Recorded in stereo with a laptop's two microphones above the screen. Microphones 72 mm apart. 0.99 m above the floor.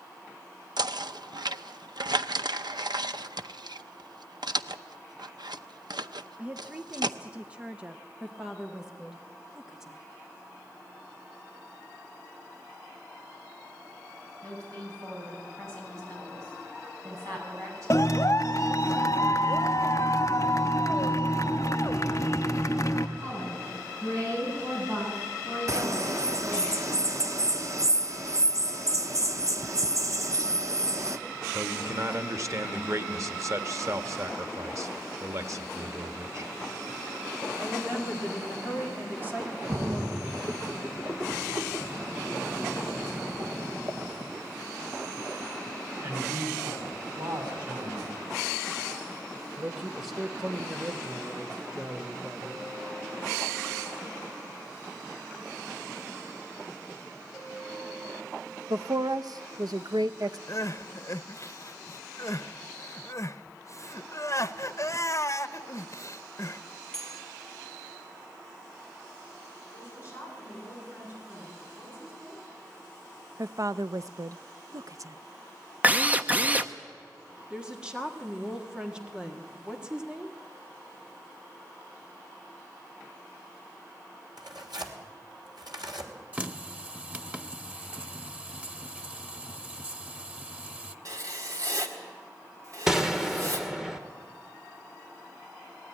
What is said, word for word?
I have three things to take charge of, her father whispered. Look at him. Luke leaned forward, pressing his knuckles, then sat erect. Color, gray or buff or yellow. Though you cannot understand the greatness of such self-sacrifice, Alexei Theodorovich. I remembered that in the hurry and excitement of the moment. And these lost children. Those people still coming to live here with driving the car. Before us was a great experience. Her father whispered, look at him. There's a chop in the old French play. What's his name?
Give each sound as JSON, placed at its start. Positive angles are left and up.
{"t": 0.8, "sound": "knocking", "side_deg": -80, "distance_m": 0.7}
{"t": 6.4, "sound": "a woman speaking", "side_deg": -15, "distance_m": 0.8}
{"t": 8.2, "sound": "a woman speaking", "side_deg": -10, "distance_m": 1.4}
{"t": 14.4, "sound": "a woman speaking", "side_deg": -50, "distance_m": 8.5}
{"t": 17.9, "sound": "a clap", "side_deg": 45, "distance_m": 1.0}
{"t": 23.2, "sound": "a woman speaking", "side_deg": -45, "distance_m": 9.0}
{"t": 25.7, "sound": "a bird", "side_deg": -50, "distance_m": 0.6}
{"t": 31.5, "sound": "a man speaking", "side_deg": -45, "distance_m": 1.6}
{"t": 37.6, "sound": "a woman speaking", "side_deg": -25, "distance_m": 3.0}
{"t": 39.7, "sound": "a splash", "side_deg": -30, "distance_m": 1.4}
{"t": 46.0, "sound": "a man speaking", "side_deg": -70, "distance_m": 7.0}
{"t": 49.6, "sound": "a man speaking", "side_deg": -35, "distance_m": 1.3}
{"t": 58.7, "sound": "a woman speaking", "side_deg": -65, "distance_m": 0.7}
{"t": 60.5, "sound": "crying", "side_deg": 45, "distance_m": 0.8}
{"t": 66.9, "sound": "a bell", "side_deg": 10, "distance_m": 2.5}
{"t": 69.7, "sound": "a woman speaking", "side_deg": -25, "distance_m": 8.5}
{"t": 73.4, "sound": "a woman speaking", "side_deg": -50, "distance_m": 0.5}
{"t": 75.8, "sound": "a drill", "side_deg": -20, "distance_m": 0.8}
{"t": 77.5, "sound": "a woman speaking", "side_deg": -10, "distance_m": 1.4}
{"t": 84.4, "sound": "tearing paper", "side_deg": -75, "distance_m": 3.0}
{"t": 86.3, "sound": "a running tap", "side_deg": -20, "distance_m": 1.0}
{"t": 91.0, "sound": "writing", "side_deg": -50, "distance_m": 1.8}
{"t": 92.9, "sound": "a gunshot", "side_deg": -5, "distance_m": 1.0}